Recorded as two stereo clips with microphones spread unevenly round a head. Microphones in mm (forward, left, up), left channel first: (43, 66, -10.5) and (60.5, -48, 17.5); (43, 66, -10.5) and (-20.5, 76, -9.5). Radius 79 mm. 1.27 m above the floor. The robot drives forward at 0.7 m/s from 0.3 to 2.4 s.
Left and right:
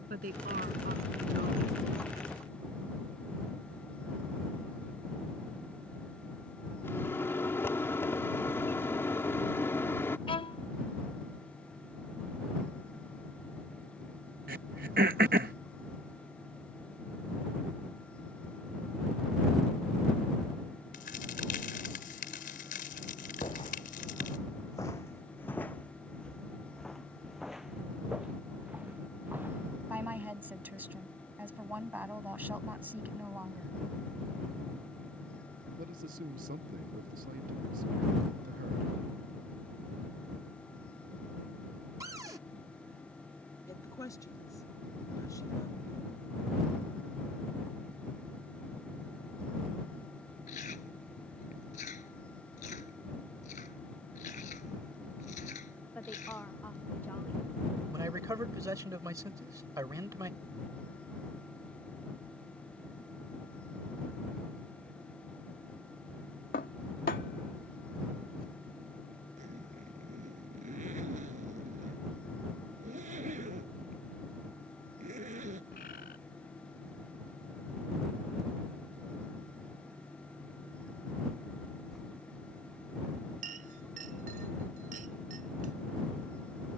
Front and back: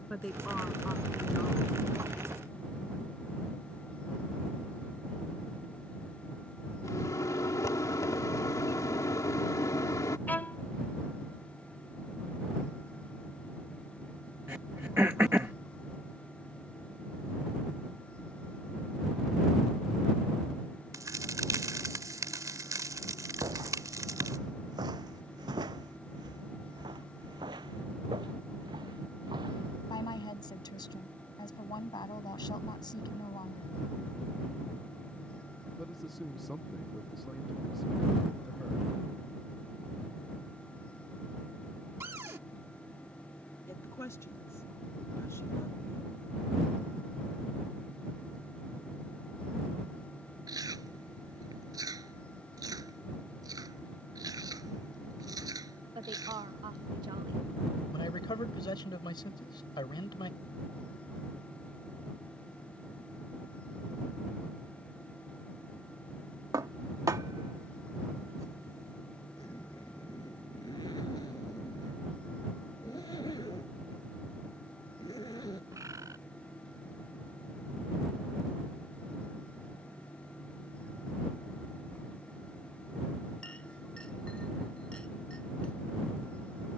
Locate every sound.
0.1 s a woman speaking: 95° right; by 1.8 s 100° right
6.8 s a microwave: 25° left
10.3 s a violin: 55° left
14.5 s throat clearing: 110° right
20.9 s a crack: 135° left
23.4 s footsteps: 165° left; by 29.8 s 155° right
29.9 s a woman speaking: 5° right
35.8 s a man speaking: 100° right
42.0 s a cupboard door: 135° right
43.7 s a woman speaking: 35° left
50.5 s chewing: 150° left
56.0 s a woman speaking: straight behind
57.9 s a man speaking: 20° right
66.5 s dishes clattering: 145° left
69.4 s a zipper: 70° right
75.7 s a bird: 135° left
81.9 s writing: 25° right
83.4 s a clink: 90° right